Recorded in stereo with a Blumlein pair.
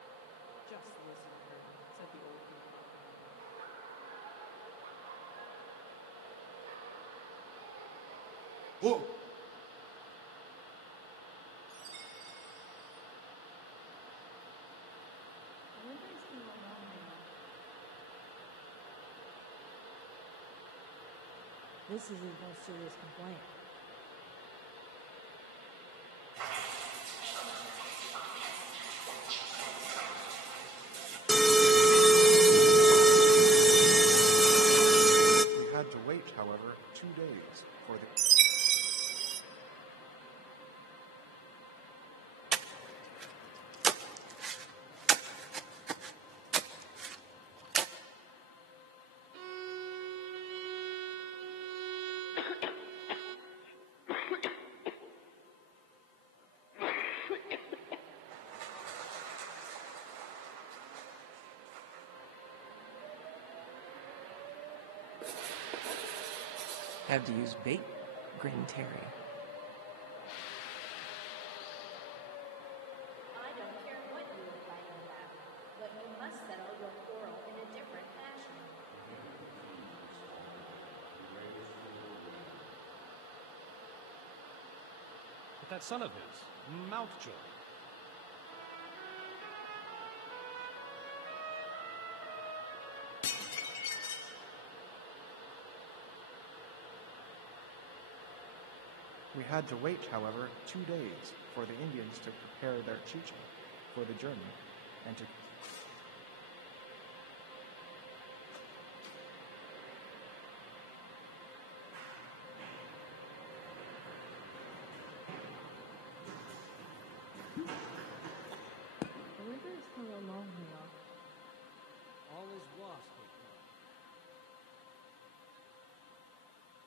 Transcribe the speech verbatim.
Just listen to her, said the old people. Whoa! I wonder if he's going alone now. This is his most serious complaint. We had to wait, however, two days for the... Had to use bait, grinned Terry. I don't care what you are fighting about, but you must settle your quarrel in a different fashion. But that son of his, Mountjoy. We had to wait, however, two days for the Indians to prepare their chicha for the journey and to... The river is still along here. All is lost.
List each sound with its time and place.
0.7 s a woman speaking: 55° left, 2 m
3.4 s laughter: 65° right, 1.8 m
8.8 s a shout: 35° right, 0.6 m
11.7 s a chime: 40° right, 9 m
15.8 s a woman speaking: 5° left, 3.5 m
21.9 s a woman speaking: 30° right, 0.7 m
26.4 s dripping: 40° right, 4 m
31.3 s an alarm: straight ahead, 0.9 m
35.5 s a man speaking: 65° right, 0.6 m
38.2 s a chime: 30° right, 0.6 m
42.5 s breathing: 20° right, 0.7 m
49.3 s a violin: 45° right, 1.4 m
52.4 s a cough: 40° left, 1.2 m
58.3 s crushing: 50° right, 7.5 m
65.2 s writing: 35° right, 5 m
67.1 s a woman speaking: 55° right, 0.6 m
73.3 s a woman speaking: 35° right, 5 m
78.9 s a man speaking: 60° right, 8.5 m
85.6 s a man speaking: 35° right, 0.8 m
88.4 s a trumpet: 50° right, 7.5 m
93.2 s dishes clattering: 60° left, 2 m
99.3 s a man speaking: 55° right, 0.8 m
105.4 s a drawer: 55° left, 2 m
111.9 s running footsteps: 45° right, 7 m
117.6 s a pop: 35° left, 1.6 m
119.4 s a woman speaking: 5° right, 1.3 m
122.3 s a man speaking: 20° left, 1.5 m